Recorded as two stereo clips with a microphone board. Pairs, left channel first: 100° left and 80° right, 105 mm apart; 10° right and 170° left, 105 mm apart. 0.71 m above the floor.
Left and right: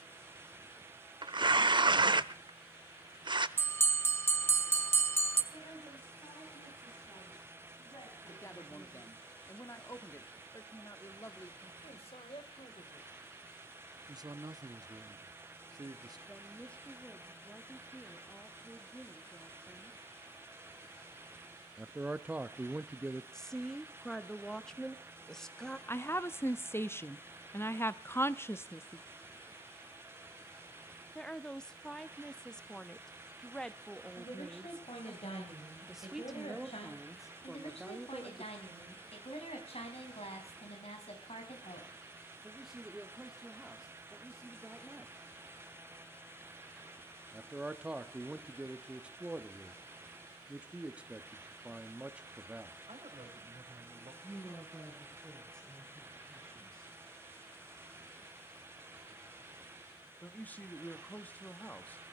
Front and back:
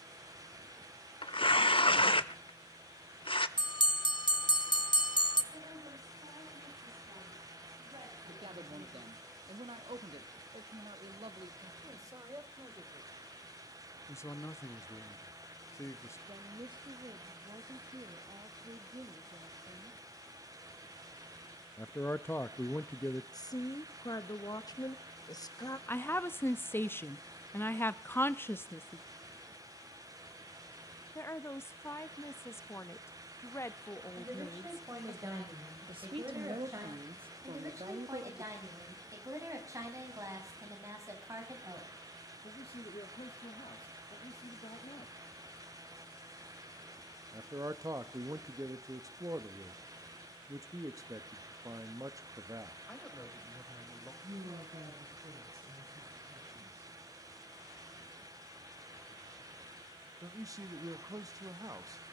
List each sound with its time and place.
1.2 s tearing paper: 40° right, 0.7 m
3.6 s a bell: 30° left, 1.0 m
5.5 s a woman speaking: 140° left, 5 m
8.3 s a man speaking: 155° left, 0.9 m
11.8 s a man speaking: 115° left, 2.5 m
14.1 s a man speaking: 60° right, 1.0 m
16.3 s a woman speaking: 170° left, 1.4 m
21.8 s a man speaking: 35° right, 0.6 m
23.3 s a woman speaking: 20° left, 1.1 m
25.9 s a woman speaking: 45° left, 0.6 m
31.1 s a woman speaking: 25° left, 0.6 m
34.2 s a woman speaking: 110° left, 3 m
35.9 s a woman speaking: 165° right, 1.4 m
37.4 s a woman speaking: 110° left, 4.5 m
42.4 s a man speaking: 5° left, 1.4 m
47.3 s a man speaking: 150° right, 1.2 m
52.9 s a man speaking: 90° right, 4.5 m
54.2 s a woman speaking: 175° right, 7.5 m
60.2 s a man speaking: 160° left, 1.0 m